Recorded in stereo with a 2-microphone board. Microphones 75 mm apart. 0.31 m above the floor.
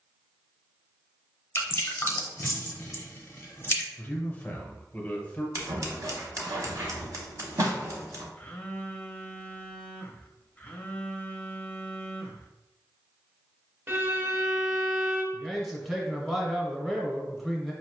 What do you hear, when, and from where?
1.6 s dripping: 35° left (ahead or behind), 0.8 m
4.0 s a man speaking: 20° left (ahead or behind), 1.0 m
5.5 s scissors: 55° right (ahead or behind), 1.0 m
8.4 s a phone buzzing: 20° left (ahead or behind), 0.6 m
13.9 s a violin: 35° right (ahead or behind), 1.1 m
15.3 s a man speaking: centre (ahead or behind), 1.0 m